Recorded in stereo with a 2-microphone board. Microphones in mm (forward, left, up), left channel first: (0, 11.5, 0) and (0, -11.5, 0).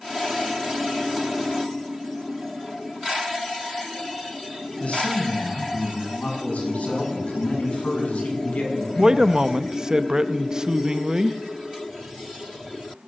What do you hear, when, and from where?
4.8 s a man speaking: 70° left (ahead or behind), 5 m; by 9.6 s 85° left, 7 m
9.0 s a man speaking: 30° right (ahead or behind), 0.6 m